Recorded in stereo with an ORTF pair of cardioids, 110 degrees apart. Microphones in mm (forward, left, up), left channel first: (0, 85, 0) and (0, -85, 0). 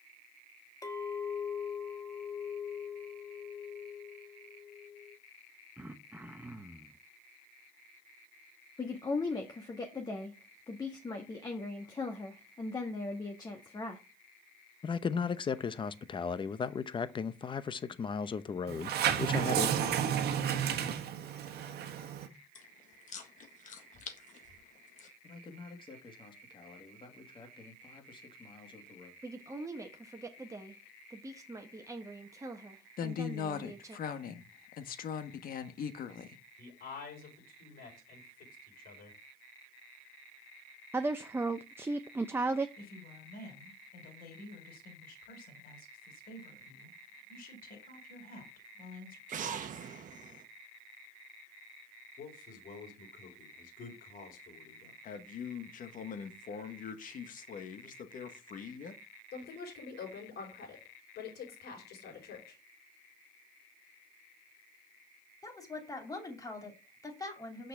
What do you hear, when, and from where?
0.8 s a clink: 20° left, 2.5 m
5.8 s throat clearing: 10° right, 0.9 m
8.8 s a woman speaking: 25° left, 1.5 m
14.8 s a man speaking: 30° left, 0.8 m
18.7 s a sliding door: 65° right, 1.3 m
22.6 s chewing: 50° left, 1.7 m
25.2 s a man speaking: 30° left, 2.5 m
29.2 s a woman speaking: 20° right, 1.4 m
33.0 s a woman speaking: 55° left, 1.3 m
36.6 s a man speaking: 65° left, 4.5 m
40.9 s a woman speaking: 15° right, 0.6 m
42.8 s a woman speaking: 60° left, 4.5 m
49.3 s an explosion: 50° right, 1.2 m
52.2 s a man speaking: 55° left, 3.5 m
55.0 s a man speaking: 55° left, 1.7 m
59.3 s a woman speaking: 65° left, 4.5 m
65.4 s a woman speaking: 20° left, 3 m